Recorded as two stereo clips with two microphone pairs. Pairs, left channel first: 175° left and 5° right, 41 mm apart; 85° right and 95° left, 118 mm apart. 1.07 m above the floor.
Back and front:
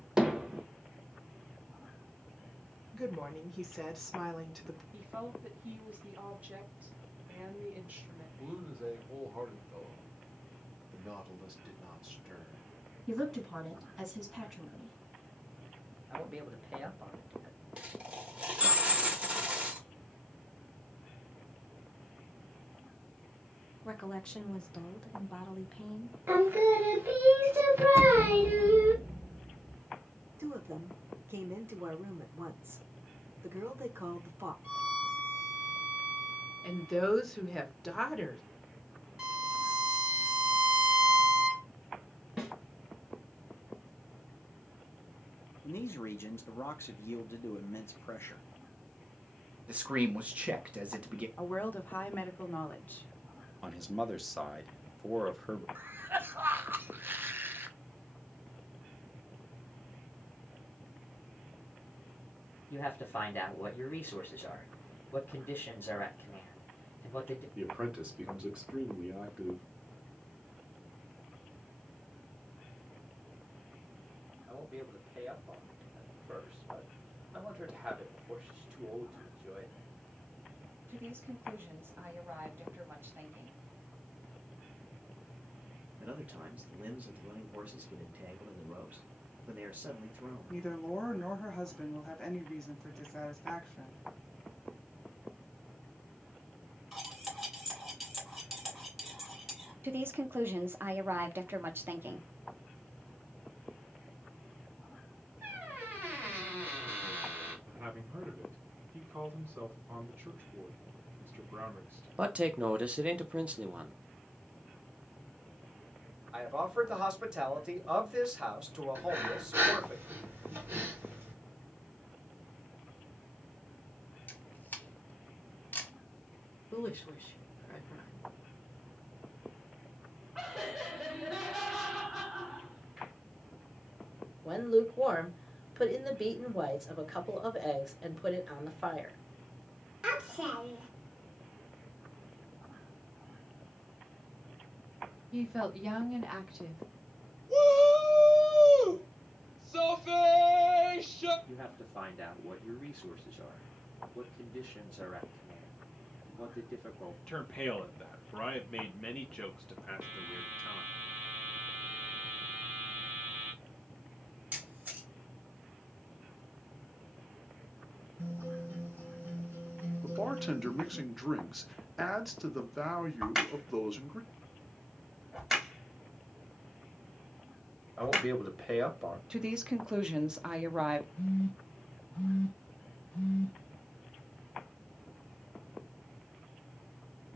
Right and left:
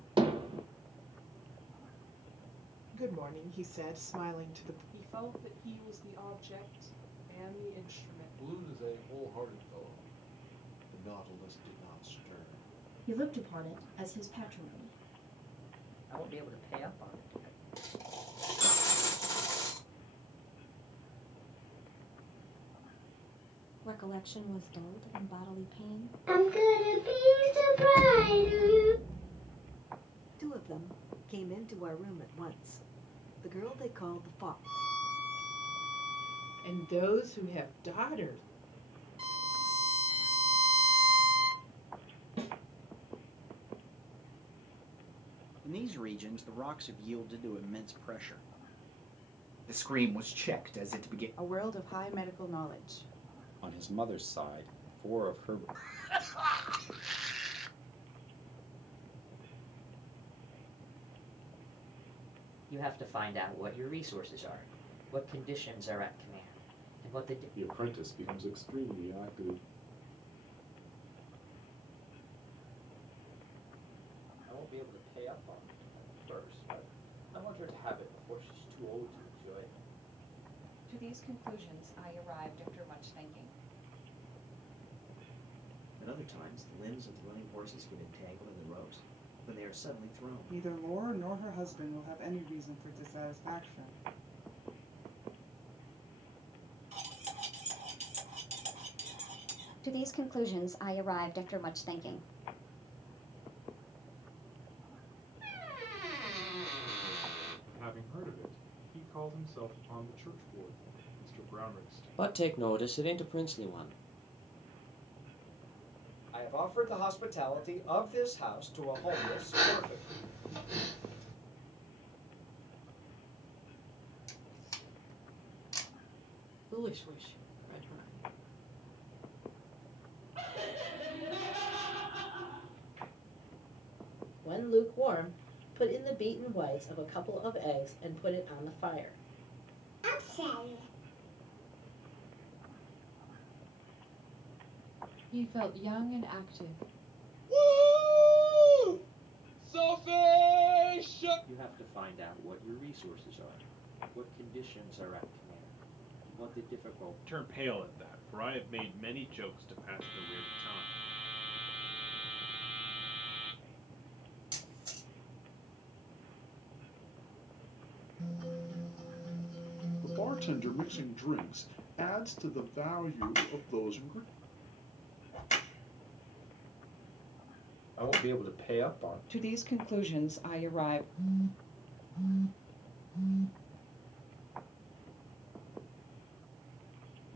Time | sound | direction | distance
0.2 | hammering | 65° left | 0.8 m
2.9 | a woman speaking | 85° left | 1.1 m
4.9 | a woman speaking | 35° left | 1.1 m
8.4 | a man speaking | 55° left | 1.4 m
10.9 | a man speaking | 80° right | 1.0 m
13.1 | a woman speaking | 80° left | 1.8 m
16.1 | a man speaking | 30° right | 0.7 m
17.8 | a dropped coin | 45° right | 0.8 m
23.9 | a woman speaking | 120° right | 0.7 m
26.3 | singing | 15° left | 0.9 m
27.9 | an explosion | 10° right | 0.7 m
30.4 | a woman speaking | 5° right | 0.8 m
34.6 | a violin | 20° left | 1.8 m
36.6 | a woman speaking | 100° right | 0.7 m
39.2 | a violin | 65° left | 1.7 m
42.4 | a snare drum | 70° left | 1.8 m
45.6 | a man speaking | 175° left | 0.6 m
49.7 | a man speaking | 30° left | 0.8 m
51.4 | a woman speaking | 145° right | 0.6 m
53.6 | a man speaking | 85° left | 0.6 m
55.8 | a cough | 5° left | 0.5 m
62.7 | a man speaking | 155° left | 1.2 m
67.5 | a man speaking | 55° left | 1.4 m
74.5 | a man speaking | 60° left | 1.3 m
80.9 | a woman speaking | 20° left | 1.7 m
86.0 | a man speaking | 35° left | 1.0 m
90.5 | a woman speaking | 95° left | 1.3 m
96.9 | cutlery clinking | 80° left | 1.8 m
99.8 | a woman speaking | 25° right | 0.6 m
105.4 | a squeak | 25° left | 1.7 m
107.7 | a man speaking | 15° left | 1.7 m
112.2 | a man speaking | 60° right | 0.6 m
116.3 | a man speaking | 70° right | 1.0 m
119.0 | breathing | 25° left | 1.4 m
124.3 | a camera shutter | 150° right | 0.7 m
126.7 | a woman speaking | 130° left | 0.8 m
130.3 | laughter | 75° left | 1.2 m
134.4 | a woman speaking | 90° right | 0.9 m
140.0 | a child speaking | 60° left | 1.4 m
145.3 | a woman speaking | 70° left | 0.9 m
147.5 | a shout | 80° left | 0.9 m
151.5 | a man speaking | 100° left | 1.2 m
157.3 | a man speaking | 145° left | 0.5 m
160.0 | a buzzer | 15° left | 0.7 m
164.5 | a camera shutter | 50° left | 1.4 m
168.2 | a guitar | 15° left | 1.8 m
170.0 | a man speaking | 95° right | 0.7 m
173.2 | a crack | 90° right | 1.1 m
178.0 | a man speaking | 85° right | 1.1 m
179.3 | a woman speaking | 75° right | 0.6 m
181.2 | a phone buzzing | 135° right | 1.0 m